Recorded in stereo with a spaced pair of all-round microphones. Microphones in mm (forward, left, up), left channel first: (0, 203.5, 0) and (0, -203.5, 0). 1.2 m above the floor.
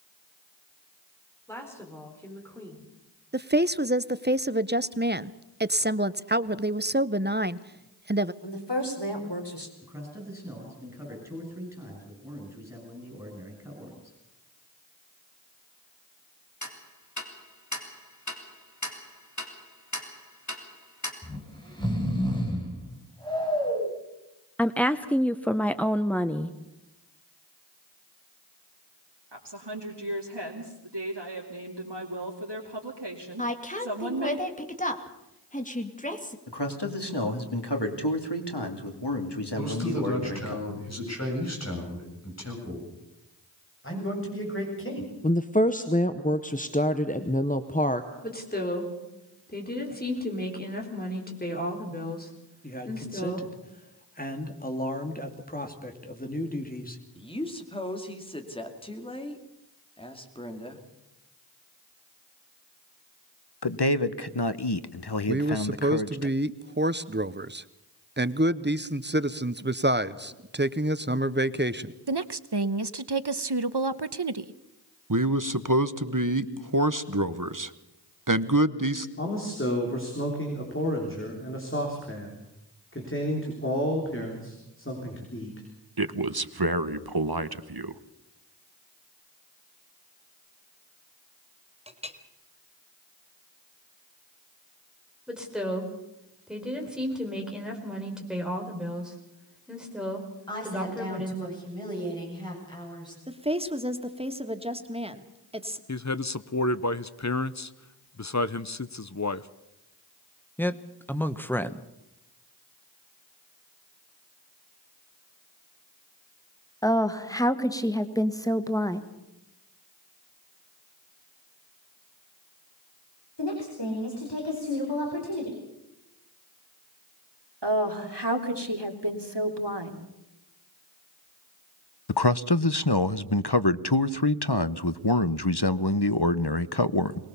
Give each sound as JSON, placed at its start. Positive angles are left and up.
{"t": 1.5, "sound": "a woman speaking", "side_deg": 5, "distance_m": 4.5}
{"t": 3.3, "sound": "a woman speaking", "side_deg": -25, "distance_m": 0.6}
{"t": 8.4, "sound": "a woman speaking", "side_deg": 80, "distance_m": 4.5}
{"t": 9.8, "sound": "a man speaking", "side_deg": -5, "distance_m": 9.5}
{"t": 16.6, "sound": "ticking", "side_deg": 45, "distance_m": 3.0}
{"t": 21.2, "sound": "snoring", "side_deg": 10, "distance_m": 6.0}
{"t": 24.6, "sound": "a woman speaking", "side_deg": 5, "distance_m": 0.7}
{"t": 29.3, "sound": "a woman speaking", "side_deg": -80, "distance_m": 2.5}
{"t": 33.4, "sound": "a woman speaking", "side_deg": 20, "distance_m": 2.5}
{"t": 36.5, "sound": "a man speaking", "side_deg": 80, "distance_m": 3.0}
{"t": 39.5, "sound": "a man speaking", "side_deg": 40, "distance_m": 8.5}
{"t": 43.8, "sound": "a man speaking", "side_deg": 30, "distance_m": 7.5}
{"t": 45.2, "sound": "a woman speaking", "side_deg": 20, "distance_m": 0.8}
{"t": 48.2, "sound": "a woman speaking", "side_deg": 20, "distance_m": 4.5}
{"t": 52.6, "sound": "a man speaking", "side_deg": 20, "distance_m": 2.5}
{"t": 57.1, "sound": "a woman speaking", "side_deg": 15, "distance_m": 2.5}
{"t": 63.6, "sound": "a man speaking", "side_deg": 70, "distance_m": 0.9}
{"t": 65.3, "sound": "a man speaking", "side_deg": -25, "distance_m": 0.6}
{"t": 72.1, "sound": "a woman speaking", "side_deg": -70, "distance_m": 0.9}
{"t": 75.1, "sound": "a man speaking", "side_deg": -50, "distance_m": 0.9}
{"t": 79.2, "sound": "a man speaking", "side_deg": 30, "distance_m": 3.5}
{"t": 86.0, "sound": "a man speaking", "side_deg": -60, "distance_m": 1.0}
{"t": 91.9, "sound": "a clink", "side_deg": -15, "distance_m": 1.8}
{"t": 95.3, "sound": "a woman speaking", "side_deg": 0, "distance_m": 4.5}
{"t": 100.5, "sound": "a woman speaking", "side_deg": 10, "distance_m": 9.5}
{"t": 103.3, "sound": "a woman speaking", "side_deg": -15, "distance_m": 1.5}
{"t": 105.9, "sound": "a man speaking", "side_deg": 45, "distance_m": 0.7}
{"t": 110.6, "sound": "a man speaking", "side_deg": 5, "distance_m": 0.9}
{"t": 116.8, "sound": "a woman speaking", "side_deg": 10, "distance_m": 1.4}
{"t": 123.4, "sound": "a woman speaking", "side_deg": 80, "distance_m": 4.0}
{"t": 127.6, "sound": "a woman speaking", "side_deg": -80, "distance_m": 3.0}
{"t": 132.1, "sound": "a man speaking", "side_deg": 70, "distance_m": 0.6}